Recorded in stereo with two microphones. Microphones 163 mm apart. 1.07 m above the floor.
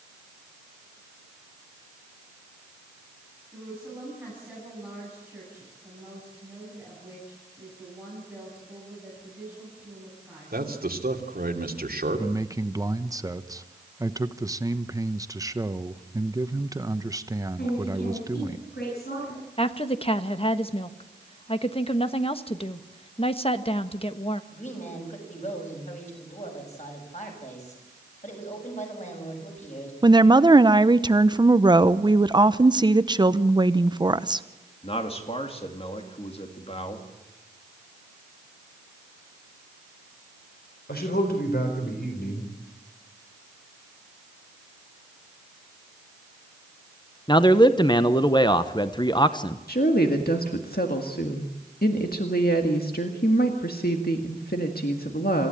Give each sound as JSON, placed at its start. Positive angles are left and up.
{"t": 3.5, "sound": "a woman speaking", "side_deg": -10, "distance_m": 9.0}
{"t": 10.5, "sound": "a man speaking", "side_deg": -65, "distance_m": 2.5}
{"t": 12.2, "sound": "a man speaking", "side_deg": -20, "distance_m": 1.0}
{"t": 17.6, "sound": "a woman speaking", "side_deg": 75, "distance_m": 9.5}
{"t": 19.6, "sound": "a woman speaking", "side_deg": 35, "distance_m": 1.2}
{"t": 24.5, "sound": "a woman speaking", "side_deg": 45, "distance_m": 7.0}
{"t": 30.0, "sound": "a woman speaking", "side_deg": -25, "distance_m": 0.7}
{"t": 34.8, "sound": "a man speaking", "side_deg": 35, "distance_m": 2.0}
{"t": 40.9, "sound": "a man speaking", "side_deg": 75, "distance_m": 4.0}
{"t": 47.3, "sound": "a man speaking", "side_deg": 25, "distance_m": 0.8}
{"t": 49.7, "sound": "a woman speaking", "side_deg": 70, "distance_m": 1.8}